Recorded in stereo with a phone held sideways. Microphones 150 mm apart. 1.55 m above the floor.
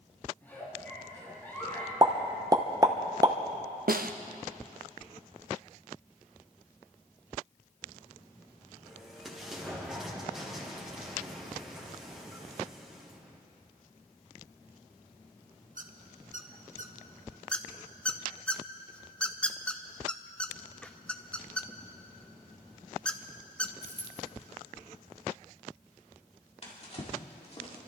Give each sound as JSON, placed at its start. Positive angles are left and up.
{"t": 0.4, "sound": "a giggle", "side_deg": 15, "distance_m": 4.0}
{"t": 2.0, "sound": "a pop", "side_deg": -25, "distance_m": 0.8}
{"t": 3.9, "sound": "a snare drum", "side_deg": -70, "distance_m": 0.7}
{"t": 8.8, "sound": "an explosion", "side_deg": -5, "distance_m": 1.9}
{"t": 15.8, "sound": "a squeak", "side_deg": -60, "distance_m": 0.8}
{"t": 17.5, "sound": "a squeak", "side_deg": 5, "distance_m": 0.6}
{"t": 23.8, "sound": "a dropped coin", "side_deg": -55, "distance_m": 2.5}
{"t": 26.6, "sound": "a drawer", "side_deg": 45, "distance_m": 2.0}